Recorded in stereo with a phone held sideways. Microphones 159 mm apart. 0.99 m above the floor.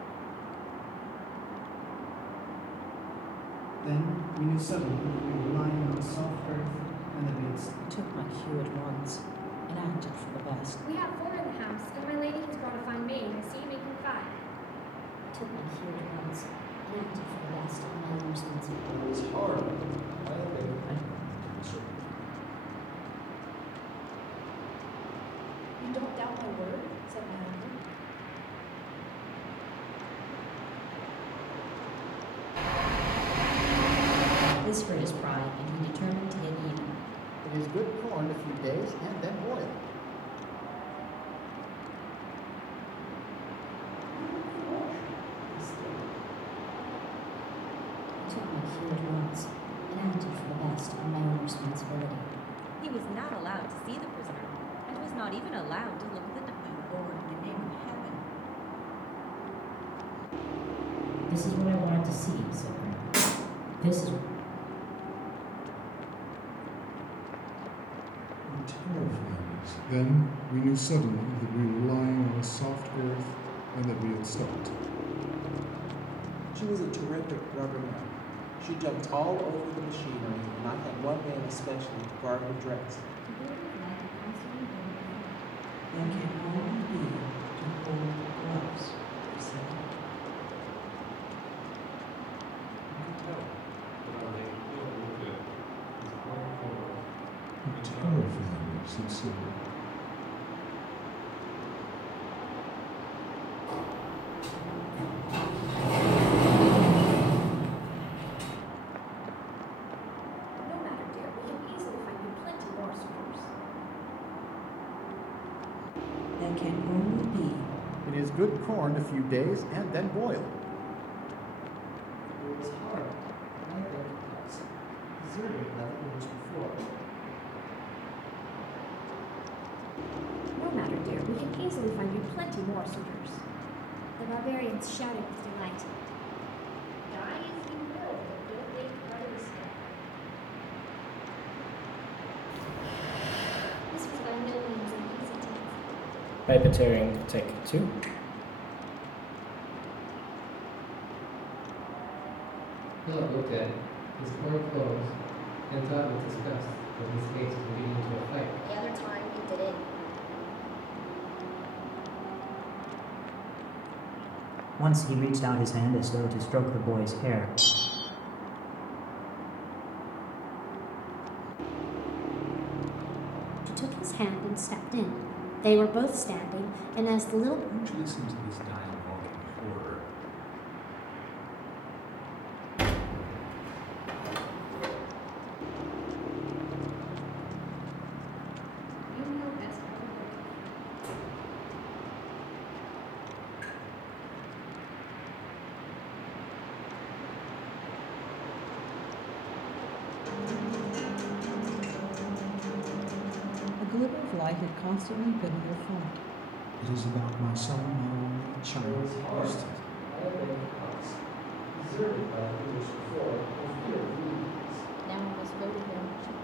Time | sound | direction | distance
3.8 | a man speaking | 15° left (ahead or behind) | 1.7 m
7.8 | a woman speaking | 35° left (ahead or behind) | 0.9 m
10.8 | a woman speaking | 65° left (ahead or behind) | 1.4 m
15.2 | a woman speaking | 40° right (ahead or behind) | 2.5 m
18.9 | a man speaking | 40° right (ahead or behind) | 2.5 m
20.8 | a man speaking | 10° left (ahead or behind) | 2.5 m
25.8 | a woman speaking | 50° right (ahead or behind) | 1.7 m
32.6 | a bird | 65° right (ahead or behind) | 0.8 m
34.6 | a woman speaking | 75° right (ahead or behind) | 1.7 m
37.4 | a man speaking | 25° right (ahead or behind) | 0.9 m
44.1 | a woman speaking | 50° right (ahead or behind) | 3 m
48.2 | a woman speaking | 50° right (ahead or behind) | 1.7 m
52.8 | a woman speaking | 5° left (ahead or behind) | 0.7 m
56.6 | a woman speaking | 55° left (ahead or behind) | 1.9 m
61.3 | a man speaking | 80° right | 3 m
63.1 | a clap | 5° right (ahead or behind) | 2.5 m
68.5 | a man speaking | 20° right (ahead or behind) | 4 m
69.9 | a man speaking | 60° left (ahead or behind) | 0.5 m
76.5 | a woman speaking | 15° right (ahead or behind) | 1.0 m
83.3 | a woman speaking | 10° right (ahead or behind) | 3.5 m
85.9 | a woman speaking | 10° right (ahead or behind) | 2.5 m
92.9 | a man speaking | 30° right (ahead or behind) | 1.3 m
94.7 | a man speaking | 5° right (ahead or behind) | 3.5 m
97.6 | a man speaking | 20° left (ahead or behind) | 1.4 m
103.7 | a sliding door | 50° left (ahead or behind) | 1.9 m
110.7 | a woman speaking | 10° right (ahead or behind) | 2.5 m
116.4 | a woman speaking | 50° left (ahead or behind) | 1.0 m
118.1 | a man speaking | 15° right (ahead or behind) | 0.6 m
122.4 | a man speaking | 40° left (ahead or behind) | 3 m
126.8 | a snare drum | 50° right (ahead or behind) | 1.3 m
130.6 | a woman speaking | 40° left (ahead or behind) | 0.6 m
134.2 | a woman speaking | 45° left (ahead or behind) | 1.0 m
137.0 | a woman speaking | 5° left (ahead or behind) | 4 m
142.5 | breathing | 40° left (ahead or behind) | 0.7 m
143.9 | a woman speaking | 35° left (ahead or behind) | 2.5 m
146.5 | tearing paper | 70° left (ahead or behind) | 0.6 m
148.0 | a finger snap | 65° right (ahead or behind) | 3 m
153.1 | a man speaking | 75° right (ahead or behind) | 3.5 m
158.6 | a woman speaking | 15° left (ahead or behind) | 1.4 m
164.8 | a man speaking | 20° right (ahead or behind) | 0.6 m
167.6 | a bell | 55° left (ahead or behind) | 0.6 m
173.7 | a woman speaking | 15° left (ahead or behind) | 0.7 m
177.7 | a man speaking | 30° right (ahead or behind) | 1.4 m
182.8 | a sliding door | 10° right (ahead or behind) | 0.9 m
189.1 | a woman speaking | 75° right (ahead or behind) | 4 m
191.0 | breathing | 10° right (ahead or behind) | 1.6 m
193.6 | tapping | 10° left (ahead or behind) | 4 m
200.2 | a guitar | 5° left (ahead or behind) | 2 m
203.8 | a woman speaking | 65° right (ahead or behind) | 0.6 m
206.8 | a man speaking | 40° right (ahead or behind) | 0.6 m
208.8 | a man speaking | 45° right (ahead or behind) | 3.5 m
215.1 | a woman speaking | 20° right (ahead or behind) | 0.8 m